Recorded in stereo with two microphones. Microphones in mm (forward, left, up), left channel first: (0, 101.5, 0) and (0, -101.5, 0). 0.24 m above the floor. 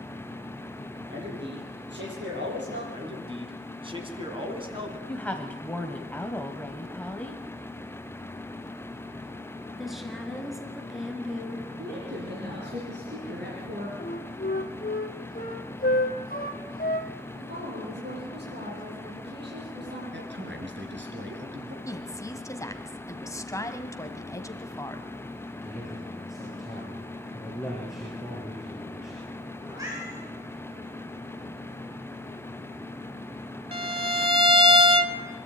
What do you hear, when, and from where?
1.1 s a man speaking: 65° right (ahead or behind), 8 m
2.9 s a man speaking: 25° right (ahead or behind), 2.5 m
5.1 s a woman speaking: 10° left (ahead or behind), 1.3 m
9.7 s a woman speaking: centre (ahead or behind), 3 m
11.8 s a woman speaking: 60° right (ahead or behind), 4 m
14.0 s a flute: 45° left (ahead or behind), 1.7 m
17.3 s a woman speaking: 55° right (ahead or behind), 9 m
20.1 s a man speaking: 65° right (ahead or behind), 3.5 m
21.9 s a woman speaking: 15° left (ahead or behind), 1.5 m
25.6 s a man speaking: centre (ahead or behind), 4.5 m
29.7 s a cat meowing: 15° right (ahead or behind), 7.5 m
33.7 s a violin: 25° right (ahead or behind), 0.8 m